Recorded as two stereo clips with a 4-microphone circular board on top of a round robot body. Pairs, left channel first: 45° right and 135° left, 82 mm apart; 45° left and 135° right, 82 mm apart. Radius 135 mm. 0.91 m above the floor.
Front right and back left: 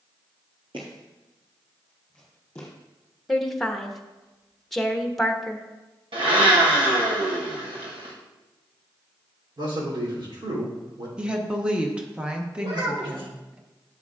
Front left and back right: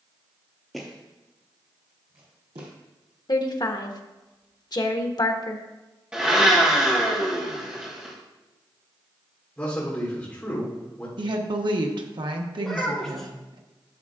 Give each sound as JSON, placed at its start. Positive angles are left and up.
{"t": 0.7, "sound": "footsteps", "azimuth_deg": 135, "distance_m": 1.0}
{"t": 3.3, "sound": "a woman speaking", "azimuth_deg": 40, "distance_m": 1.1}
{"t": 6.1, "sound": "a blender", "azimuth_deg": 145, "distance_m": 1.7}
{"t": 9.6, "sound": "a man speaking", "azimuth_deg": 120, "distance_m": 3.0}
{"t": 11.2, "sound": "a woman speaking", "azimuth_deg": -150, "distance_m": 1.1}
{"t": 12.6, "sound": "a child speaking", "azimuth_deg": 130, "distance_m": 3.0}